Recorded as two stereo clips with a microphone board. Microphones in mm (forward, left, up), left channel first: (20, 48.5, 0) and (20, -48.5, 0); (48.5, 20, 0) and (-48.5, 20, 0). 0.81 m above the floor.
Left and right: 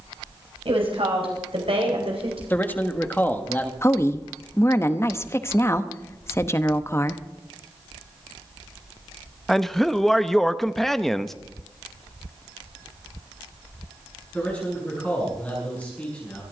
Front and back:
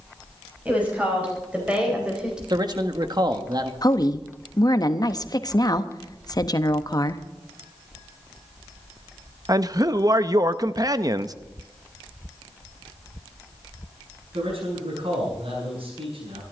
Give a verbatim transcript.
It was called the Bay of the Fifty. The Richmond recalled that... Hody, we're in a nice fix now, said General Carr. And who are your companions? The Richmond recalled that little speech now.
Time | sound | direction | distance
0.7 | a woman speaking | 105° right | 5.5 m
2.5 | a man speaking | 155° left | 1.5 m
3.8 | a woman speaking | 35° left | 0.9 m
9.5 | a man speaking | straight behind | 0.7 m
14.3 | a man speaking | 165° left | 6.5 m